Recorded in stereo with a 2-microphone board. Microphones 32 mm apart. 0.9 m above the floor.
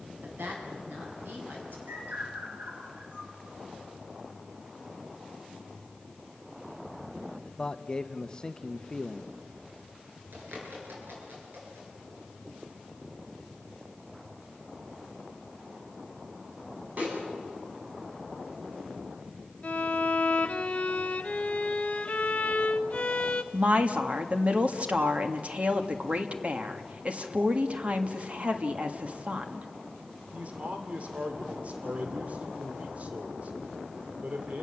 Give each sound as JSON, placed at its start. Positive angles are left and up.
{"t": 0.2, "sound": "a woman speaking", "side_deg": -70, "distance_m": 7.5}
{"t": 1.9, "sound": "a bird", "side_deg": -65, "distance_m": 5.0}
{"t": 7.4, "sound": "a man speaking", "side_deg": 20, "distance_m": 0.7}
{"t": 10.3, "sound": "a bird", "side_deg": -90, "distance_m": 9.0}
{"t": 17.0, "sound": "a snare drum", "side_deg": -50, "distance_m": 9.0}
{"t": 19.6, "sound": "a violin", "side_deg": 35, "distance_m": 1.0}
{"t": 23.5, "sound": "a woman speaking", "side_deg": -45, "distance_m": 1.6}
{"t": 30.3, "sound": "a man speaking", "side_deg": -50, "distance_m": 2.0}